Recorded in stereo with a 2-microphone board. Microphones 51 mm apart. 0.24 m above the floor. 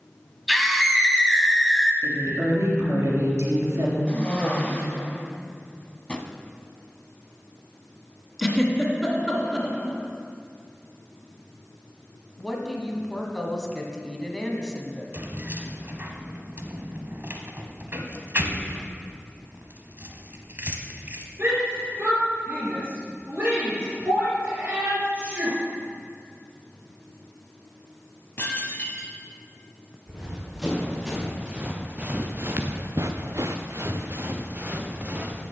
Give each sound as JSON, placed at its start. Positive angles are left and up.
{"t": 0.5, "sound": "a scream", "side_deg": 0, "distance_m": 1.4}
{"t": 2.0, "sound": "a woman speaking", "side_deg": -70, "distance_m": 3.0}
{"t": 4.1, "sound": "a cough", "side_deg": 25, "distance_m": 1.1}
{"t": 6.1, "sound": "a drawer", "side_deg": 20, "distance_m": 0.7}
{"t": 8.4, "sound": "a giggle", "side_deg": 0, "distance_m": 3.0}
{"t": 12.4, "sound": "a woman speaking", "side_deg": 10, "distance_m": 1.6}
{"t": 15.1, "sound": "keys jangling", "side_deg": -45, "distance_m": 0.9}
{"t": 21.4, "sound": "a shout", "side_deg": -35, "distance_m": 3.5}
{"t": 28.4, "sound": "dishes clattering", "side_deg": 45, "distance_m": 1.1}
{"t": 30.1, "sound": "running footsteps", "side_deg": -5, "distance_m": 3.5}